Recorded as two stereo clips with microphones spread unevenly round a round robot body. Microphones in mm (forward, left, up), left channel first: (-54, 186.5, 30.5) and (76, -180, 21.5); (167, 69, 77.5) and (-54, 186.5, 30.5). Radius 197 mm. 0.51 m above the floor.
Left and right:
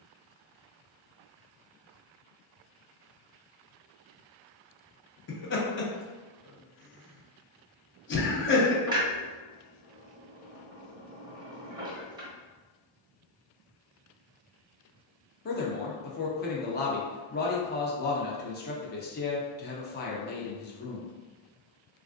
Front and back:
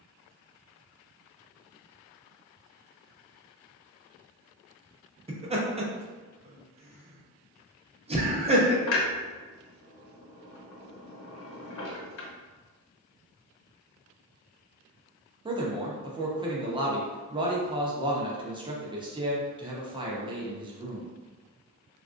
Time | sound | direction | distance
5.3 | laughter | 145° left | 0.8 m
8.9 | a clunk | 10° left | 1.0 m
15.4 | a man speaking | 145° left | 0.7 m